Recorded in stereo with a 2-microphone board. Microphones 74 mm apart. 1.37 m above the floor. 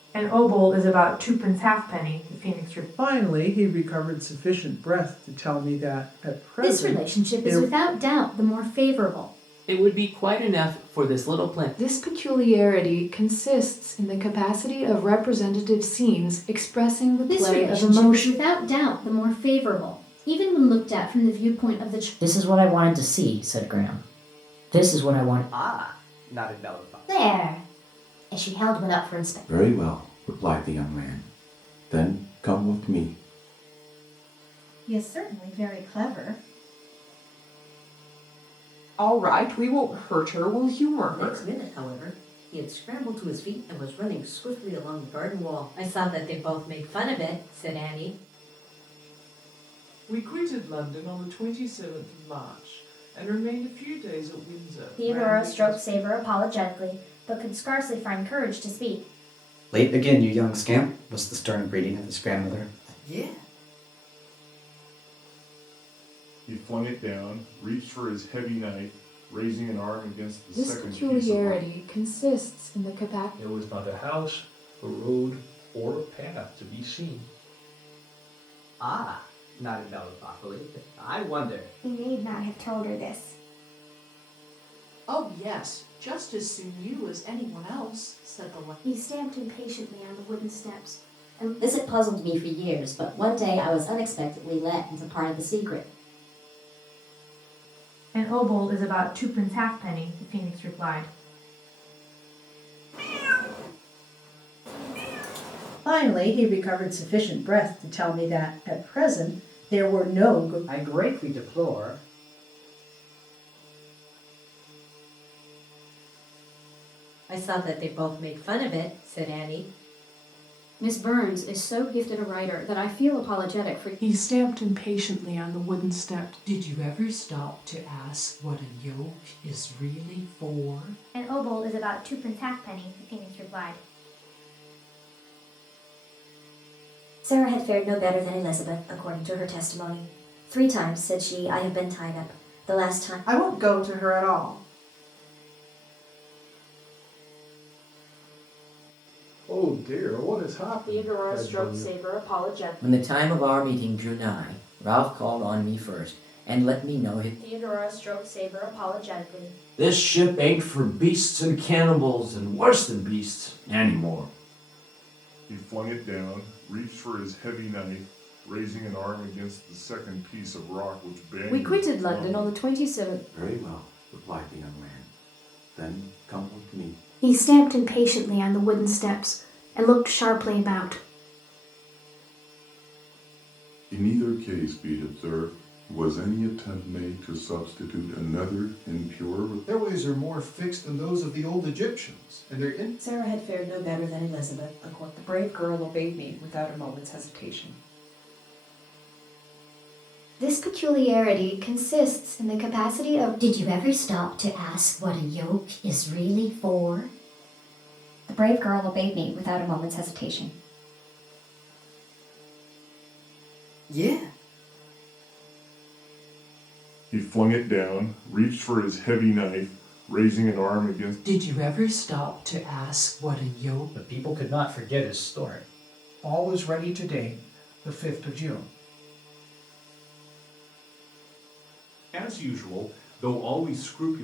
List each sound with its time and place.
0.1 s a woman speaking: 25° right (ahead or behind), 1.1 m
3.0 s a woman speaking: 30° right (ahead or behind), 0.5 m
6.6 s a woman speaking: 35° right (ahead or behind), 0.5 m
9.7 s a man speaking: 50° right (ahead or behind), 0.5 m
11.8 s a woman speaking: 15° left (ahead or behind), 0.5 m
17.3 s a woman speaking: 65° left (ahead or behind), 0.5 m
22.2 s a man speaking: 70° right (ahead or behind), 0.5 m
25.5 s a man speaking: 30° right (ahead or behind), 0.5 m
27.1 s a woman speaking: 70° left (ahead or behind), 0.8 m
29.5 s a man speaking: 80° left, 0.7 m
34.9 s a woman speaking: 5° right (ahead or behind), 1.4 m
39.0 s a woman speaking: 70° left (ahead or behind), 0.8 m
41.1 s a woman speaking: 35° right (ahead or behind), 1.0 m
45.8 s a woman speaking: 15° right (ahead or behind), 0.9 m
50.1 s a woman speaking: 50° right (ahead or behind), 1.0 m
55.0 s a woman speaking: 15° right (ahead or behind), 0.7 m
59.7 s a man speaking: 5° right (ahead or behind), 0.9 m
63.0 s a man speaking: 10° right (ahead or behind), 1.2 m
66.5 s a man speaking: 70° right (ahead or behind), 1.0 m
70.5 s a woman speaking: 80° left, 0.7 m
73.4 s a man speaking: 70° right (ahead or behind), 0.8 m
78.8 s a man speaking: 35° right (ahead or behind), 0.9 m
81.8 s a woman speaking: 90° left, 0.9 m
85.1 s a woman speaking: 65° right (ahead or behind), 1.0 m
88.8 s a woman speaking: 55° right (ahead or behind), 1.0 m
91.6 s a woman speaking: 85° right, 1.2 m
98.1 s a woman speaking: 70° right (ahead or behind), 1.4 m
102.9 s a cat meowing: centre (ahead or behind), 1.0 m
105.8 s a woman speaking: 10° right (ahead or behind), 1.3 m
110.7 s a man speaking: 55° right (ahead or behind), 0.5 m
117.3 s a woman speaking: 40° right (ahead or behind), 0.8 m
120.8 s a woman speaking: 70° left (ahead or behind), 0.7 m
124.0 s a woman speaking: 5° right (ahead or behind), 0.5 m
126.5 s a woman speaking: centre (ahead or behind), 1.3 m
131.1 s a woman speaking: 5° left (ahead or behind), 0.7 m
137.2 s a woman speaking: 70° right (ahead or behind), 1.0 m
143.3 s a woman speaking: 65° right (ahead or behind), 0.9 m
149.5 s a man speaking: 5° right (ahead or behind), 0.6 m
150.9 s a woman speaking: 65° left (ahead or behind), 0.6 m
152.8 s a man speaking: 60° right (ahead or behind), 0.6 m
157.4 s a woman speaking: 5° right (ahead or behind), 1.0 m
159.8 s a man speaking: 50° right (ahead or behind), 1.0 m
165.5 s a man speaking: 45° right (ahead or behind), 0.6 m
171.5 s a woman speaking: 40° left (ahead or behind), 0.5 m
173.3 s a man speaking: 45° right (ahead or behind), 0.7 m
177.2 s a woman speaking: 35° left (ahead or behind), 0.6 m
183.9 s a man speaking: 25° right (ahead or behind), 0.8 m
189.7 s a man speaking: 35° right (ahead or behind), 1.1 m
193.0 s a woman speaking: 70° right (ahead or behind), 0.9 m
195.2 s a woman speaking: 30° left (ahead or behind), 0.8 m
200.4 s a woman speaking: 15° right (ahead or behind), 0.7 m
203.4 s a woman speaking: 75° right (ahead or behind), 1.3 m
208.3 s a woman speaking: 70° right (ahead or behind), 1.4 m
213.9 s a man speaking: 40° right (ahead or behind), 0.9 m
217.1 s a man speaking: 30° left (ahead or behind), 0.6 m
221.2 s a woman speaking: 50° right (ahead or behind), 1.0 m
223.9 s a man speaking: 65° right (ahead or behind), 1.3 m
226.2 s a man speaking: 5° right (ahead or behind), 1.3 m
232.1 s a man speaking: 5° left (ahead or behind), 0.8 m